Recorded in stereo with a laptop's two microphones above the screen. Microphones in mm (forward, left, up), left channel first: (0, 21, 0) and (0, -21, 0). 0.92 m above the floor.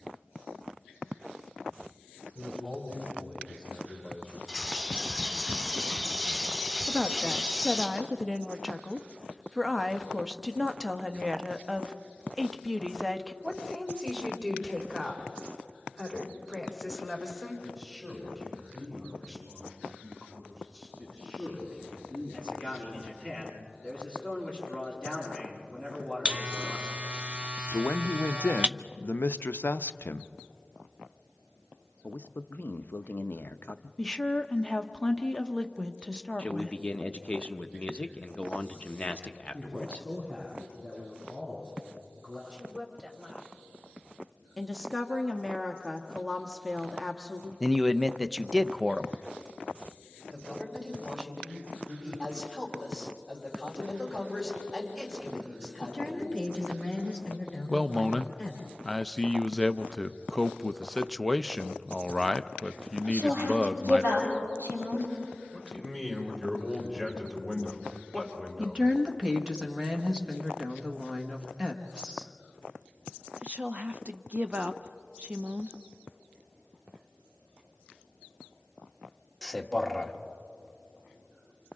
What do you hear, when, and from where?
2.4 s a man speaking: 10° right (ahead or behind), 5 m; by 4.4 s 25° right (ahead or behind), 2.5 m
4.5 s a bird: 10° right (ahead or behind), 4.5 m
6.9 s a woman speaking: 5° right (ahead or behind), 1.1 m
13.4 s a woman speaking: 10° right (ahead or behind), 3.5 m
17.6 s a man speaking: 10° right (ahead or behind), 7.5 m
21.0 s a man speaking: 25° right (ahead or behind), 7.5 m
22.3 s a man speaking: 20° right (ahead or behind), 9 m
26.2 s a buzzer: 30° right (ahead or behind), 0.6 m
27.7 s a man speaking: 65° left (ahead or behind), 0.6 m
32.0 s a man speaking: 55° left (ahead or behind), 0.6 m
34.0 s a woman speaking: 20° left (ahead or behind), 0.9 m
36.4 s a man speaking: 30° left (ahead or behind), 0.8 m
39.5 s a man speaking: 5° left (ahead or behind), 9 m
42.5 s a woman speaking: 15° right (ahead or behind), 4.5 m
44.6 s a woman speaking: centre (ahead or behind), 1.3 m
47.6 s a man speaking: 10° right (ahead or behind), 0.5 m
50.3 s a man speaking: 10° right (ahead or behind), 6 m
55.8 s a woman speaking: centre (ahead or behind), 2.5 m
57.7 s a man speaking: 15° left (ahead or behind), 0.6 m
63.0 s a woman speaking: 50° right (ahead or behind), 5.5 m
65.5 s a man speaking: 10° right (ahead or behind), 4.5 m
68.6 s a woman speaking: 20° right (ahead or behind), 1.5 m
73.4 s a woman speaking: 35° right (ahead or behind), 0.7 m
79.4 s a man speaking: 10° left (ahead or behind), 1.6 m